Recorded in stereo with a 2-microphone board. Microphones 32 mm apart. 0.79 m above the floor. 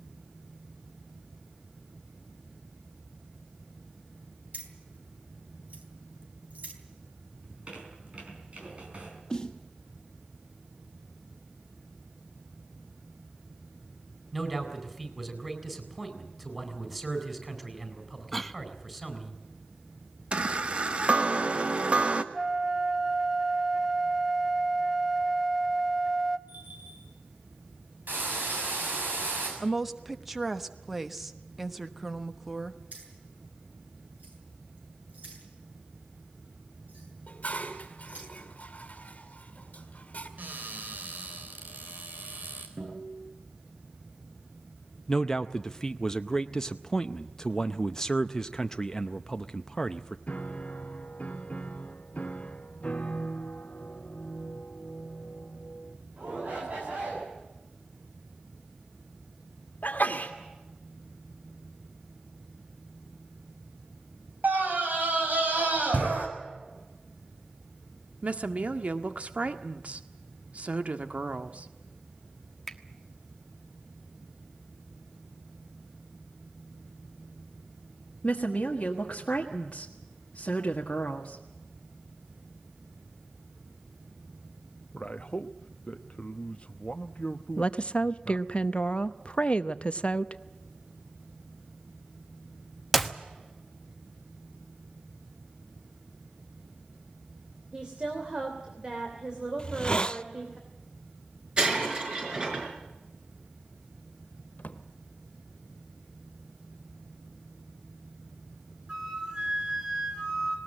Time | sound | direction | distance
4.5 | keys jangling | 50° right (ahead or behind) | 3.5 m
7.4 | a squeak | 45° right (ahead or behind) | 4.5 m
9.3 | a snare drum | 25° left (ahead or behind) | 1.7 m
14.3 | a man speaking | centre (ahead or behind) | 4 m
18.3 | a cough | 5° left (ahead or behind) | 0.9 m
20.3 | a chime | 40° right (ahead or behind) | 1.1 m
22.3 | a flute | 5° right (ahead or behind) | 0.8 m
26.5 | a bell | 60° right (ahead or behind) | 7.5 m
28.1 | frying | 80° right | 6.5 m
29.6 | a woman speaking | 5° right (ahead or behind) | 1.2 m
32.9 | keys jangling | 50° right (ahead or behind) | 7.5 m
37.3 | dishes clattering | 45° left (ahead or behind) | 3.5 m
40.4 | a cupboard door | 75° right (ahead or behind) | 3.5 m
42.8 | a guitar | 55° right (ahead or behind) | 9.5 m
45.1 | a man speaking | 20° left (ahead or behind) | 0.6 m
50.3 | a piano | 45° left (ahead or behind) | 1.2 m
56.2 | a shout | 60° right (ahead or behind) | 7 m
59.8 | a sneeze | 65° left (ahead or behind) | 1.9 m
64.4 | a scream | 65° right (ahead or behind) | 6 m
68.2 | a woman speaking | 50° right (ahead or behind) | 1.4 m
72.7 | a finger snap | 5° left (ahead or behind) | 1.5 m
78.2 | a woman speaking | 40° left (ahead or behind) | 1.6 m
84.9 | a man speaking | 40° left (ahead or behind) | 0.6 m
87.6 | a woman speaking | 40° left (ahead or behind) | 0.7 m
92.9 | a clap | 5° left (ahead or behind) | 1.1 m
97.7 | a woman speaking | 30° right (ahead or behind) | 3 m
99.6 | a hiss | 30° left (ahead or behind) | 0.6 m
101.6 | breaking glass | 30° right (ahead or behind) | 5 m
104.6 | a drawer | 65° left (ahead or behind) | 1.2 m
108.9 | a flute | 25° right (ahead or behind) | 3.5 m